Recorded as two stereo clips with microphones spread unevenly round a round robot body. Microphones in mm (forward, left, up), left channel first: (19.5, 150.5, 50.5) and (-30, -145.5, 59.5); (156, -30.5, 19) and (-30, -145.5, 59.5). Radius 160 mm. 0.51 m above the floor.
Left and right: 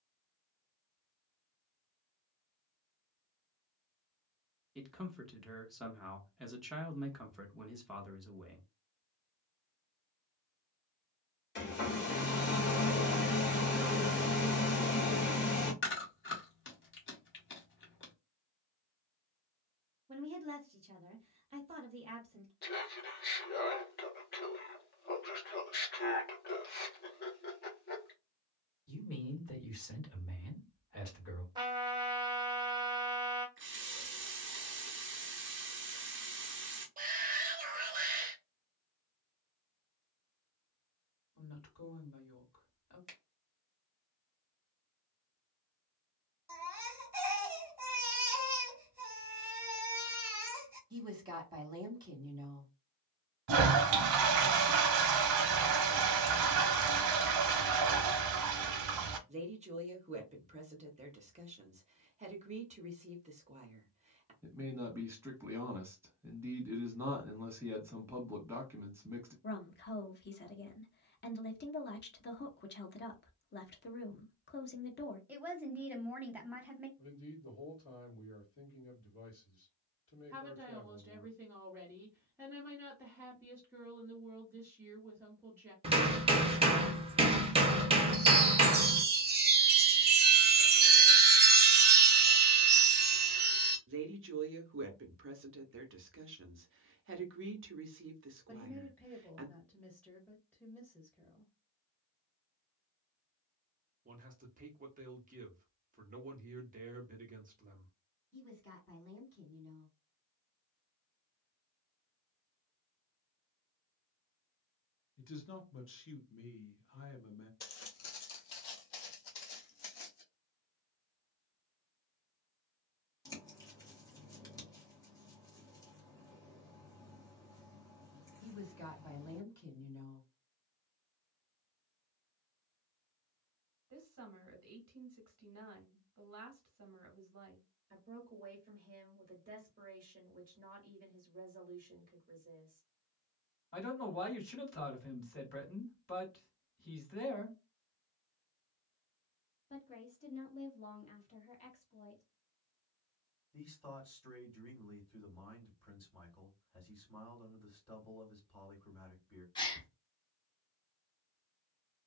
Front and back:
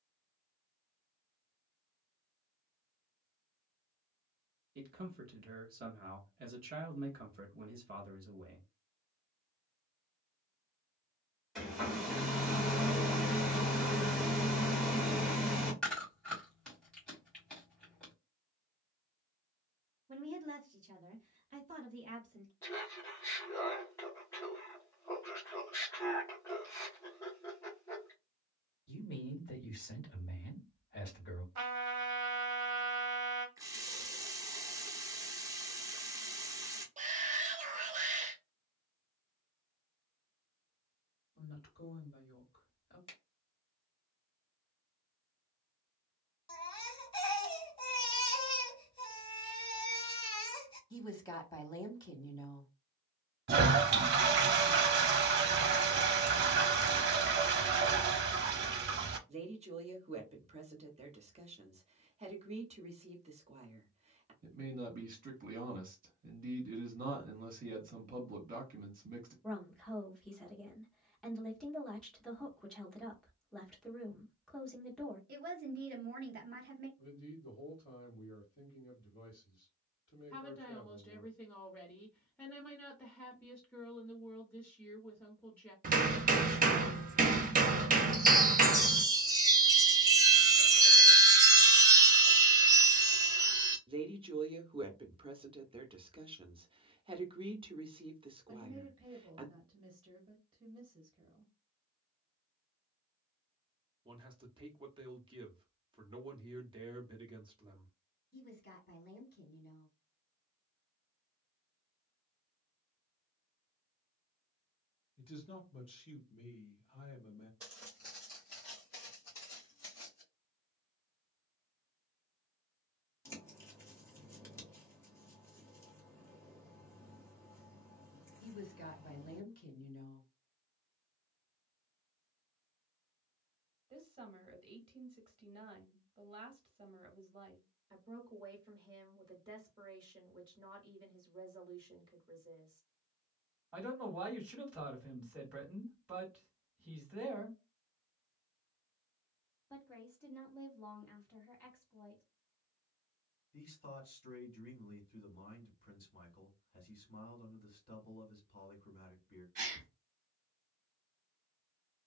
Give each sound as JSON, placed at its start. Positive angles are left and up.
{"t": 4.8, "sound": "a man speaking", "azimuth_deg": 170, "distance_m": 1.1}
{"t": 11.6, "sound": "a hair dryer", "azimuth_deg": 110, "distance_m": 1.3}
{"t": 15.8, "sound": "chewing", "azimuth_deg": 105, "distance_m": 1.6}
{"t": 20.1, "sound": "a woman speaking", "azimuth_deg": -135, "distance_m": 1.2}
{"t": 22.6, "sound": "laughter", "azimuth_deg": 80, "distance_m": 0.7}
{"t": 28.9, "sound": "a man speaking", "azimuth_deg": 45, "distance_m": 1.7}
{"t": 31.6, "sound": "a trumpet", "azimuth_deg": -175, "distance_m": 0.5}
{"t": 33.6, "sound": "a running tap", "azimuth_deg": -65, "distance_m": 0.8}
{"t": 37.0, "sound": "a shout", "azimuth_deg": -115, "distance_m": 0.8}
{"t": 41.4, "sound": "a woman speaking", "azimuth_deg": 60, "distance_m": 1.9}
{"t": 43.1, "sound": "a finger snap", "azimuth_deg": -5, "distance_m": 1.4}
{"t": 46.5, "sound": "a baby crying", "azimuth_deg": -15, "distance_m": 1.2}
{"t": 50.9, "sound": "a woman speaking", "azimuth_deg": -25, "distance_m": 1.2}
{"t": 53.5, "sound": "a toilet flushing", "azimuth_deg": -115, "distance_m": 0.7}
{"t": 59.3, "sound": "a woman speaking", "azimuth_deg": -115, "distance_m": 0.8}
{"t": 64.4, "sound": "a man speaking", "azimuth_deg": 180, "distance_m": 1.1}
{"t": 69.4, "sound": "a woman speaking", "azimuth_deg": 105, "distance_m": 0.8}
{"t": 75.3, "sound": "a woman speaking", "azimuth_deg": 175, "distance_m": 0.9}
{"t": 77.0, "sound": "a man speaking", "azimuth_deg": 50, "distance_m": 1.6}
{"t": 80.3, "sound": "a woman speaking", "azimuth_deg": -20, "distance_m": 1.2}
{"t": 85.8, "sound": "hammering", "azimuth_deg": -150, "distance_m": 0.7}
{"t": 88.1, "sound": "a chime", "azimuth_deg": -70, "distance_m": 0.7}
{"t": 93.9, "sound": "a woman speaking", "azimuth_deg": -80, "distance_m": 0.8}
{"t": 98.5, "sound": "a woman speaking", "azimuth_deg": 150, "distance_m": 1.0}
{"t": 104.0, "sound": "a man speaking", "azimuth_deg": -85, "distance_m": 0.8}
{"t": 108.3, "sound": "a woman speaking", "azimuth_deg": 0, "distance_m": 2.0}
{"t": 115.2, "sound": "a man speaking", "azimuth_deg": 70, "distance_m": 0.9}
{"t": 117.6, "sound": "footsteps", "azimuth_deg": 135, "distance_m": 0.8}
{"t": 123.2, "sound": "a bird", "azimuth_deg": 25, "distance_m": 1.1}
{"t": 128.4, "sound": "a woman speaking", "azimuth_deg": 0, "distance_m": 1.9}
{"t": 133.9, "sound": "a woman speaking", "azimuth_deg": -90, "distance_m": 1.1}
{"t": 137.9, "sound": "a woman speaking", "azimuth_deg": -85, "distance_m": 1.2}
{"t": 143.7, "sound": "a man speaking", "azimuth_deg": 120, "distance_m": 1.6}
{"t": 149.7, "sound": "a woman speaking", "azimuth_deg": 65, "distance_m": 1.2}
{"t": 153.5, "sound": "a man speaking", "azimuth_deg": 10, "distance_m": 2.0}
{"t": 159.6, "sound": "a gasp", "azimuth_deg": 150, "distance_m": 0.8}